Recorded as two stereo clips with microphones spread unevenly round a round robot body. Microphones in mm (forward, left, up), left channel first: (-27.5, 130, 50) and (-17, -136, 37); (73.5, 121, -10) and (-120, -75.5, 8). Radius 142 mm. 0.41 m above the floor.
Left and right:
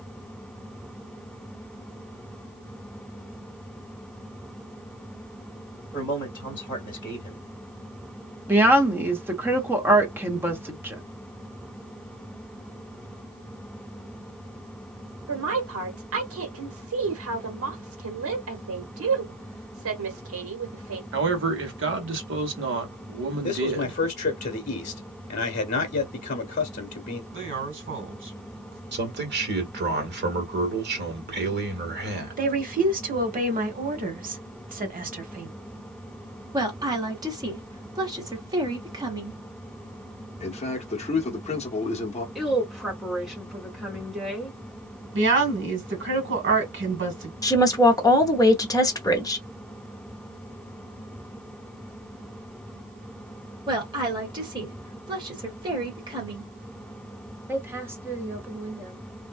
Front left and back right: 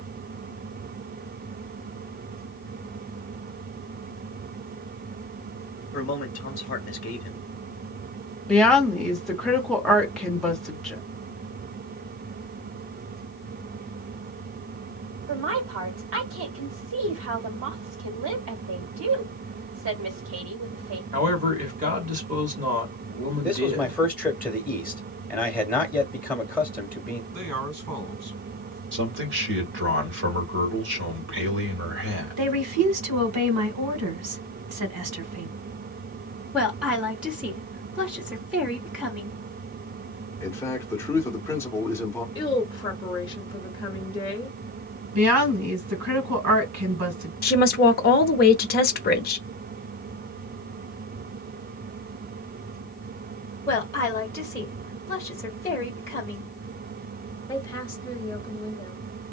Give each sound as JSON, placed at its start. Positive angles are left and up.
{"t": 5.9, "sound": "a man speaking", "azimuth_deg": 25, "distance_m": 1.6}
{"t": 8.5, "sound": "a woman speaking", "azimuth_deg": -30, "distance_m": 1.0}
{"t": 15.3, "sound": "a woman speaking", "azimuth_deg": -95, "distance_m": 1.6}
{"t": 21.1, "sound": "a man speaking", "azimuth_deg": -75, "distance_m": 1.4}
{"t": 23.4, "sound": "a man speaking", "azimuth_deg": 120, "distance_m": 1.0}
{"t": 27.3, "sound": "a man speaking", "azimuth_deg": -110, "distance_m": 2.0}
{"t": 28.9, "sound": "a man speaking", "azimuth_deg": -105, "distance_m": 1.6}
{"t": 32.4, "sound": "a woman speaking", "azimuth_deg": -135, "distance_m": 1.2}
{"t": 36.5, "sound": "a woman speaking", "azimuth_deg": -45, "distance_m": 1.3}
{"t": 40.4, "sound": "a man speaking", "azimuth_deg": 95, "distance_m": 0.9}
{"t": 42.4, "sound": "a woman speaking", "azimuth_deg": -5, "distance_m": 1.0}
{"t": 45.1, "sound": "a woman speaking", "azimuth_deg": -115, "distance_m": 1.9}
{"t": 47.4, "sound": "a woman speaking", "azimuth_deg": 20, "distance_m": 0.9}
{"t": 53.7, "sound": "a woman speaking", "azimuth_deg": -25, "distance_m": 1.5}
{"t": 57.5, "sound": "a woman speaking", "azimuth_deg": -20, "distance_m": 1.2}